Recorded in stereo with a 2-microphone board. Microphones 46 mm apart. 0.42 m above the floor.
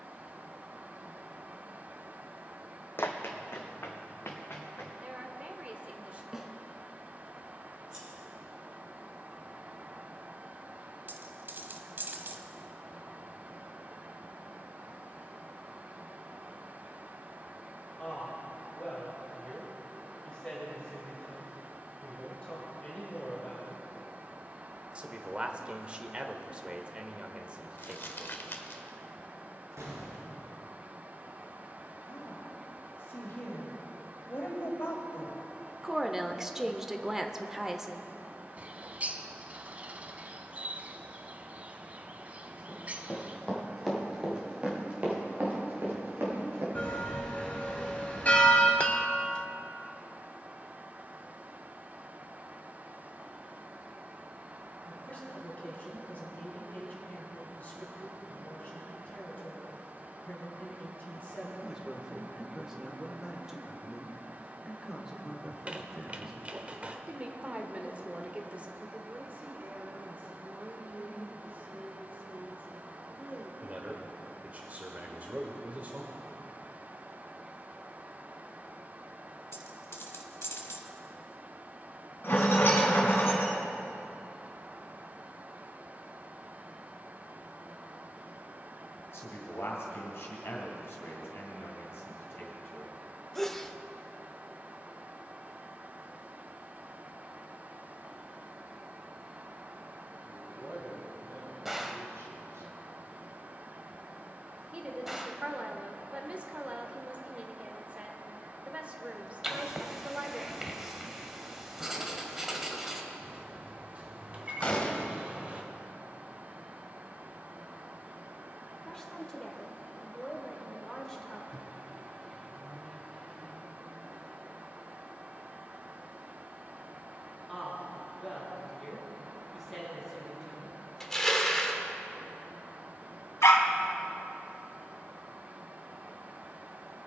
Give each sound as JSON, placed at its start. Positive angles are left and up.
{"t": 3.0, "sound": "running footsteps", "side_deg": 55, "distance_m": 1.1}
{"t": 5.0, "sound": "a woman speaking", "side_deg": -30, "distance_m": 1.1}
{"t": 6.3, "sound": "a snare drum", "side_deg": -10, "distance_m": 1.3}
{"t": 7.9, "sound": "scissors", "side_deg": -20, "distance_m": 5.0}
{"t": 11.1, "sound": "a dropped coin", "side_deg": -50, "distance_m": 0.9}
{"t": 18.0, "sound": "a woman speaking", "side_deg": 25, "distance_m": 2.0}
{"t": 24.9, "sound": "a man speaking", "side_deg": -25, "distance_m": 1.0}
{"t": 27.8, "sound": "crumpling", "side_deg": 50, "distance_m": 1.0}
{"t": 29.8, "sound": "an explosion", "side_deg": -80, "distance_m": 4.0}
{"t": 32.0, "sound": "a woman speaking", "side_deg": 50, "distance_m": 2.0}
{"t": 35.8, "sound": "a woman speaking", "side_deg": -10, "distance_m": 0.8}
{"t": 38.6, "sound": "a bird", "side_deg": -35, "distance_m": 0.9}
{"t": 42.7, "sound": "running footsteps", "side_deg": 25, "distance_m": 3.5}
{"t": 46.8, "sound": "a bell", "side_deg": 30, "distance_m": 3.0}
{"t": 48.8, "sound": "a chime", "side_deg": 25, "distance_m": 0.5}
{"t": 54.9, "sound": "a woman speaking", "side_deg": 35, "distance_m": 3.5}
{"t": 61.6, "sound": "a man speaking", "side_deg": -10, "distance_m": 1.3}
{"t": 65.5, "sound": "a squeak", "side_deg": -30, "distance_m": 0.8}
{"t": 67.1, "sound": "a woman speaking", "side_deg": -30, "distance_m": 1.1}
{"t": 68.8, "sound": "a woman speaking", "side_deg": -40, "distance_m": 1.3}
{"t": 73.6, "sound": "a man speaking", "side_deg": -35, "distance_m": 1.2}
{"t": 79.5, "sound": "a dropped coin", "side_deg": 70, "distance_m": 1.2}
{"t": 82.2, "sound": "a rattle", "side_deg": 55, "distance_m": 2.5}
{"t": 89.1, "sound": "a man speaking", "side_deg": 60, "distance_m": 2.5}
{"t": 93.3, "sound": "a sneeze", "side_deg": 5, "distance_m": 0.8}
{"t": 100.2, "sound": "a man speaking", "side_deg": -65, "distance_m": 3.5}
{"t": 101.7, "sound": "a gunshot", "side_deg": -10, "distance_m": 1.0}
{"t": 104.7, "sound": "a woman speaking", "side_deg": -30, "distance_m": 1.1}
{"t": 109.4, "sound": "writing", "side_deg": -10, "distance_m": 1.5}
{"t": 113.2, "sound": "a microwave", "side_deg": -30, "distance_m": 1.5}
{"t": 114.6, "sound": "a gunshot", "side_deg": 30, "distance_m": 1.5}
{"t": 118.8, "sound": "a woman speaking", "side_deg": 15, "distance_m": 1.2}
{"t": 121.5, "sound": "a microwave", "side_deg": 0, "distance_m": 0.6}
{"t": 127.5, "sound": "a woman speaking", "side_deg": 0, "distance_m": 3.5}
{"t": 131.0, "sound": "crushing", "side_deg": 10, "distance_m": 1.4}
{"t": 133.4, "sound": "a dog barking", "side_deg": 80, "distance_m": 1.2}